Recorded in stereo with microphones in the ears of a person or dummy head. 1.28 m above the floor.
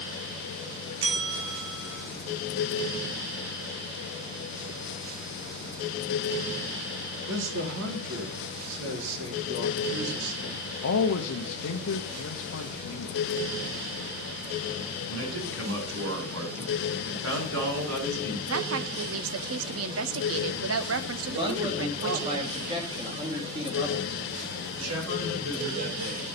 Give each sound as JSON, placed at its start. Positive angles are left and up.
{"t": 1.0, "sound": "a bell", "side_deg": -65, "distance_m": 2.5}
{"t": 7.3, "sound": "a man speaking", "side_deg": -80, "distance_m": 3.5}
{"t": 10.8, "sound": "a man speaking", "side_deg": 80, "distance_m": 1.0}
{"t": 15.1, "sound": "a man speaking", "side_deg": -80, "distance_m": 5.5}
{"t": 18.5, "sound": "a woman speaking", "side_deg": -75, "distance_m": 0.8}
{"t": 21.3, "sound": "a man speaking", "side_deg": -25, "distance_m": 2.0}
{"t": 24.8, "sound": "a man speaking", "side_deg": -85, "distance_m": 4.5}